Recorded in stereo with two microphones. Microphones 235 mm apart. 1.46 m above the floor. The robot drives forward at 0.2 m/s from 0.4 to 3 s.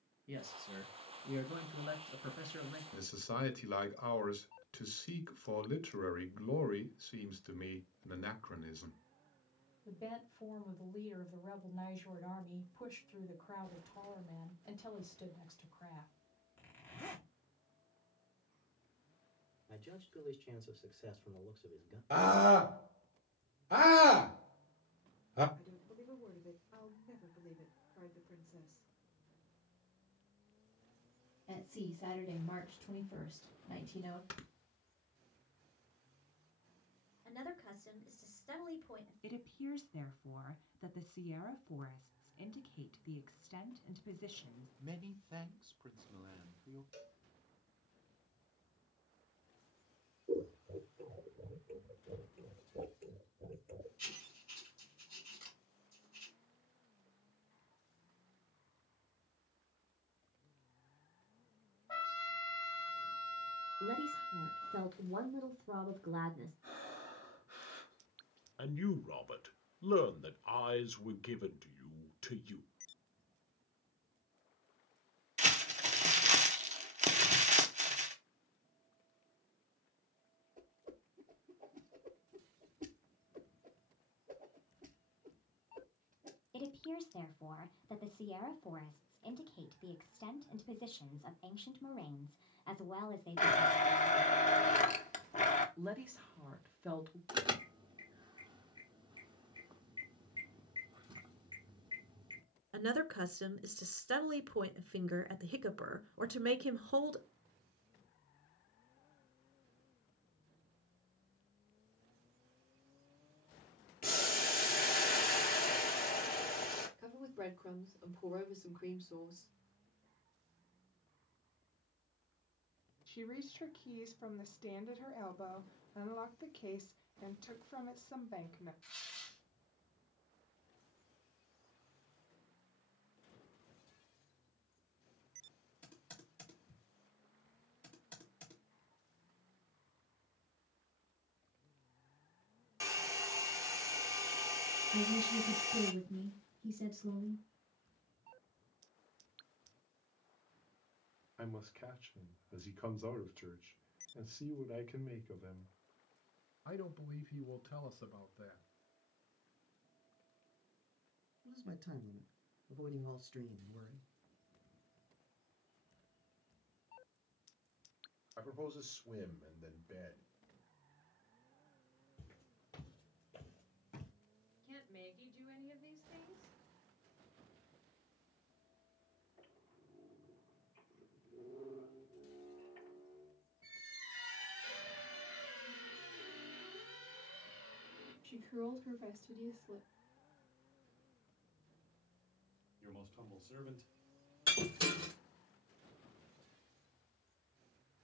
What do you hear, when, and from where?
0.3 s a man speaking: 55° right (ahead or behind), 1.5 m; by 2.8 s 75° right (ahead or behind), 1.3 m
2.9 s a man speaking: 85° left, 0.7 m
9.8 s a woman speaking: 15° left (ahead or behind), 3 m
16.6 s a zipper: 10° left (ahead or behind), 1.6 m
19.7 s a man speaking: centre (ahead or behind), 3.5 m
22.1 s a scream: 45° right (ahead or behind), 2.5 m
25.6 s a woman speaking: 10° left (ahead or behind), 2.5 m
31.5 s a woman speaking: 25° left (ahead or behind), 2 m
34.3 s snoring: 70° left (ahead or behind), 0.7 m
37.2 s a woman speaking: 15° left (ahead or behind), 2.5 m
39.2 s a woman speaking: 75° left (ahead or behind), 0.9 m
44.8 s a man speaking: 20° right (ahead or behind), 0.6 m
46.9 s a cowbell: 50° right (ahead or behind), 1.3 m
50.3 s scissors: 40° right (ahead or behind), 0.5 m
54.0 s writing: 35° right (ahead or behind), 3.5 m
55.4 s a camera shutter: 40° right (ahead or behind), 2 m
61.9 s a trumpet: 20° left (ahead or behind), 1.6 m
63.8 s a woman speaking: 55° right (ahead or behind), 0.7 m
66.6 s breathing: 15° right (ahead or behind), 3 m
68.6 s a man speaking: 65° left (ahead or behind), 0.6 m
75.4 s crumpling: 30° right (ahead or behind), 0.8 m
80.6 s a whoosh: 35° right (ahead or behind), 0.7 m
86.5 s a woman speaking: 20° left (ahead or behind), 1.2 m
93.4 s a blender: 30° left (ahead or behind), 0.6 m
95.8 s a woman speaking: 10° right (ahead or behind), 1.5 m
97.3 s an alarm: 20° right (ahead or behind), 0.7 m
102.7 s a woman speaking: 75° right (ahead or behind), 0.6 m
114.0 s boiling: 40° left (ahead or behind), 1.2 m
117.0 s a woman speaking: 10° right (ahead or behind), 3.5 m
123.1 s a woman speaking: 20° left (ahead or behind), 1.0 m
128.8 s tearing paper: 5° left (ahead or behind), 1.6 m
135.8 s typing on a keyboard: 5° left (ahead or behind), 1.8 m
142.8 s a hair dryer: 15° right (ahead or behind), 0.5 m
144.9 s a woman speaking: 40° right (ahead or behind), 3 m
151.4 s a man speaking: 5° right (ahead or behind), 1.2 m
156.7 s a man speaking: 75° left (ahead or behind), 0.6 m
161.4 s a man speaking: 75° right (ahead or behind), 0.9 m
168.4 s a man speaking: 10° right (ahead or behind), 2 m
172.2 s footsteps: 10° left (ahead or behind), 2.5 m; by 174.1 s 40° left (ahead or behind), 1.8 m
174.6 s a woman speaking: 15° right (ahead or behind), 2.5 m
179.4 s a squeak: 25° right (ahead or behind), 3 m
183.6 s a squeak: 70° right (ahead or behind), 1.9 m
188.2 s a woman speaking: 25° right (ahead or behind), 1.7 m
192.8 s a man speaking: 35° right (ahead or behind), 2 m
194.5 s breaking glass: 20° right (ahead or behind), 2.5 m